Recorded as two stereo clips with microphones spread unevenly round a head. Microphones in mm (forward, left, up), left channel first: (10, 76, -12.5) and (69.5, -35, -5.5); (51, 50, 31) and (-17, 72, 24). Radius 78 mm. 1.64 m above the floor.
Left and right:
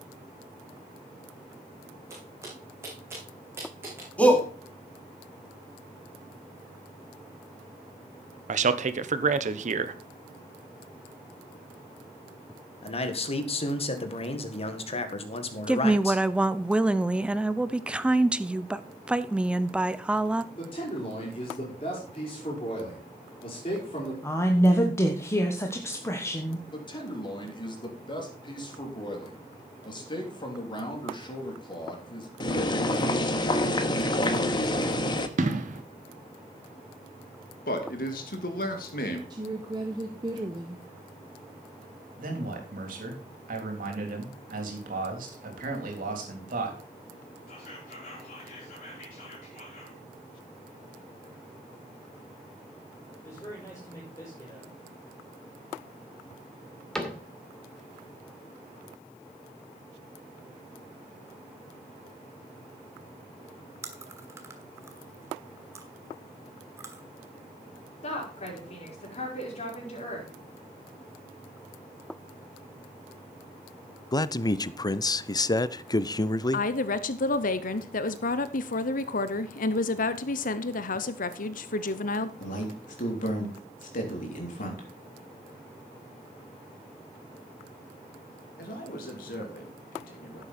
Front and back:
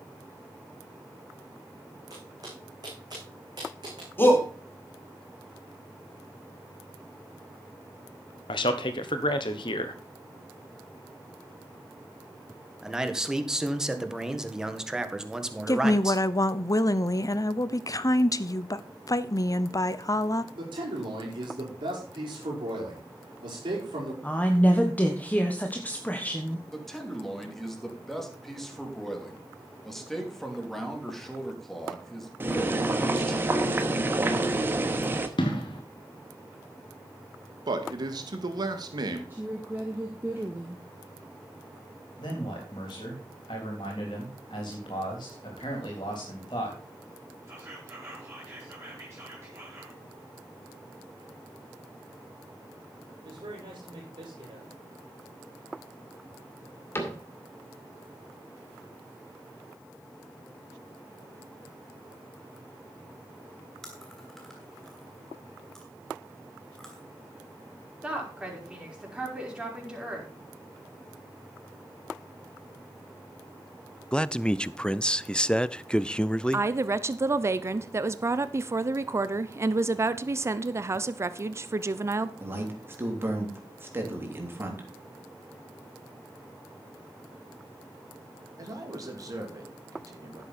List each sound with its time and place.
2.1 s footsteps: 130° right, 4 m; by 4.1 s 135° right, 5 m
4.2 s a shout: 40° left, 3 m
8.5 s a man speaking: 40° right, 1.1 m
12.8 s a man speaking: 80° left, 1.8 m
15.7 s a woman speaking: 20° left, 0.8 m
20.5 s a man speaking: 175° left, 5 m
24.2 s a woman speaking: 50° left, 1.3 m
26.7 s a man speaking: 70° left, 3.5 m
32.4 s boiling: 120° left, 1.1 m
35.4 s an explosion: 45° right, 1.3 m
37.7 s a man speaking: 145° left, 2 m
39.3 s a woman speaking: 120° right, 0.8 m
42.2 s a man speaking: 60° right, 3.5 m
47.5 s whispering: 115° left, 4.5 m
53.2 s a man speaking: 165° right, 6.5 m
57.0 s a cupboard door: 30° left, 2.5 m
63.8 s chewing: 90° right, 1.4 m
68.0 s a woman speaking: 85° left, 5 m
74.1 s a man speaking: 60° left, 0.6 m
76.5 s a woman speaking: 110° left, 0.7 m
82.4 s a man speaking: 105° left, 3.5 m
88.6 s a man speaking: 130° left, 3 m